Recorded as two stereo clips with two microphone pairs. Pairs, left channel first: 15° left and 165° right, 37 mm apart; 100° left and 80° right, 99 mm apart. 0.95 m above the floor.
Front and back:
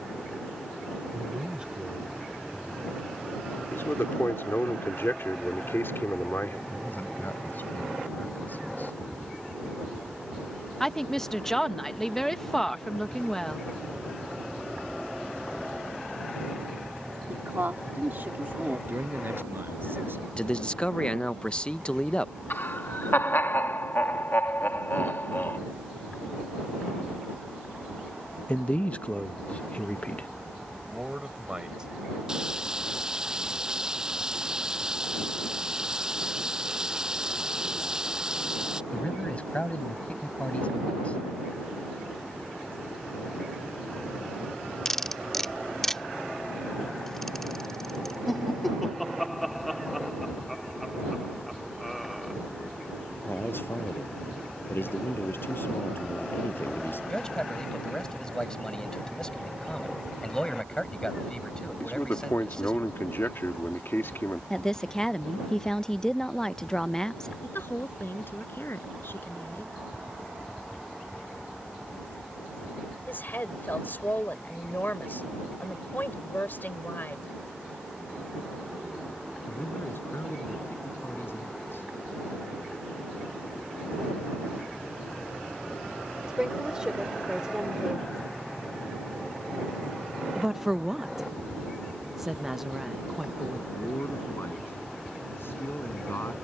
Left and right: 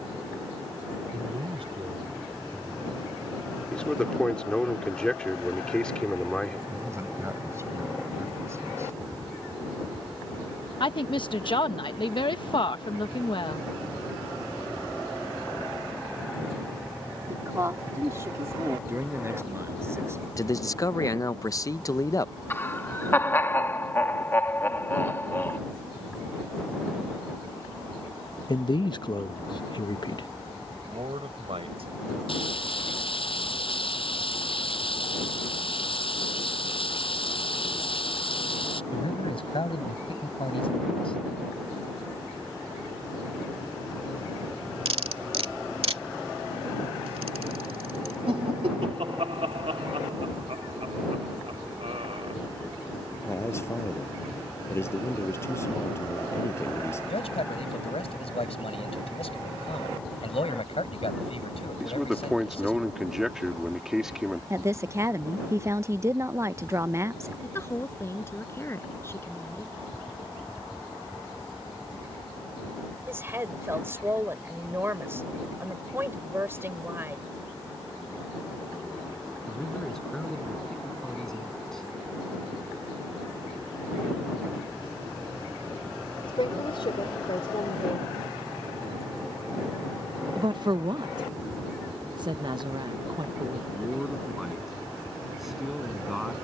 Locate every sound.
1.1 s a man speaking: 95° right
3.7 s a man speaking: 20° left
6.7 s a man speaking: 20° right
10.8 s a woman speaking: 95° left
17.3 s a woman speaking: 140° right
18.9 s a man speaking: 145° right
20.4 s a man speaking: 65° left
22.5 s laughter: 30° left
28.5 s a man speaking: 65° left
30.8 s a man speaking: 95° right
32.3 s frying: 125° left
38.9 s a man speaking: 70° left
44.9 s cutlery clinking: 60° right
48.3 s laughter: 70° right
53.2 s a man speaking: 35° left
57.1 s a man speaking: 85° left
61.8 s a man speaking: 5° left
64.5 s a woman speaking: 45° right
67.4 s a woman speaking: 35° left
73.1 s a woman speaking: 15° right
79.5 s a man speaking: 15° left
86.3 s a woman speaking: 125° left
90.3 s a woman speaking: 85° right
93.7 s a man speaking: 5° left